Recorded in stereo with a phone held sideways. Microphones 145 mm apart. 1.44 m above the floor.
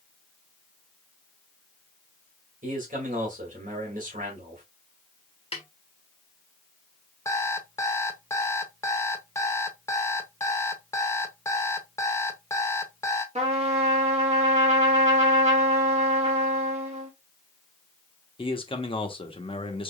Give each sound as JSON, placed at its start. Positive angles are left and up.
{"t": 2.6, "sound": "a man speaking", "side_deg": -60, "distance_m": 2.0}
{"t": 5.5, "sound": "a snare drum", "side_deg": 40, "distance_m": 1.1}
{"t": 7.2, "sound": "an alarm clock", "side_deg": 20, "distance_m": 0.7}
{"t": 13.3, "sound": "a trumpet", "side_deg": -45, "distance_m": 1.4}
{"t": 18.4, "sound": "a man speaking", "side_deg": 35, "distance_m": 0.9}